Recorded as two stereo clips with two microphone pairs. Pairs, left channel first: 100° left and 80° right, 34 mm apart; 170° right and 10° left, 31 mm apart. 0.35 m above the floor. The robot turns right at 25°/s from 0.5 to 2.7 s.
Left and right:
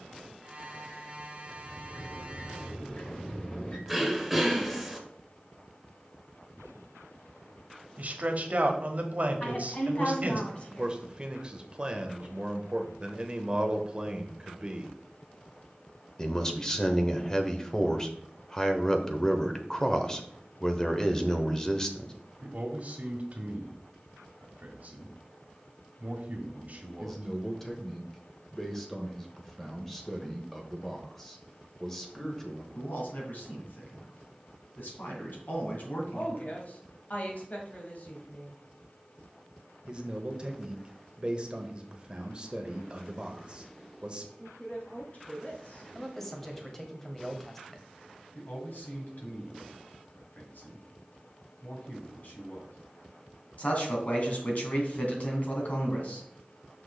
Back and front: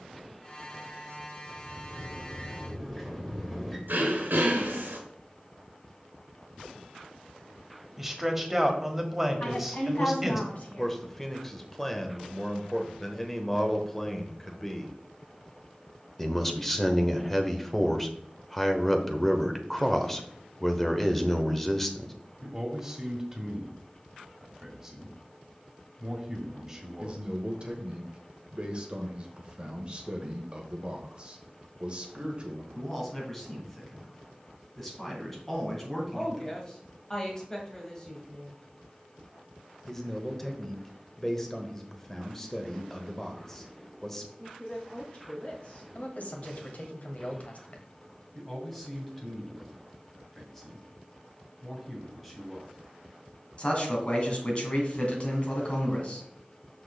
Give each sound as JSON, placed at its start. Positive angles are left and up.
{"t": 1.5, "sound": "a sliding door", "azimuth_deg": 80, "distance_m": 1.7}
{"t": 3.9, "sound": "throat clearing", "azimuth_deg": 10, "distance_m": 1.8}
{"t": 8.0, "sound": "a man speaking", "azimuth_deg": -70, "distance_m": 1.3}
{"t": 9.4, "sound": "a woman speaking", "azimuth_deg": 150, "distance_m": 2.5}
{"t": 10.8, "sound": "a man speaking", "azimuth_deg": -100, "distance_m": 1.0}
{"t": 16.2, "sound": "a man speaking", "azimuth_deg": 130, "distance_m": 0.8}
{"t": 22.4, "sound": "a man speaking", "azimuth_deg": -65, "distance_m": 1.3}
{"t": 27.0, "sound": "a man speaking", "azimuth_deg": 25, "distance_m": 1.3}
{"t": 32.8, "sound": "a man speaking", "azimuth_deg": 110, "distance_m": 2.5}
{"t": 36.1, "sound": "a woman speaking", "azimuth_deg": 125, "distance_m": 1.5}
{"t": 39.9, "sound": "a man speaking", "azimuth_deg": -105, "distance_m": 1.2}
{"t": 44.4, "sound": "a woman speaking", "azimuth_deg": 140, "distance_m": 2.5}
{"t": 46.0, "sound": "a man speaking", "azimuth_deg": 180, "distance_m": 1.4}
{"t": 48.4, "sound": "a man speaking", "azimuth_deg": 105, "distance_m": 2.5}
{"t": 53.6, "sound": "a man speaking", "azimuth_deg": 140, "distance_m": 2.5}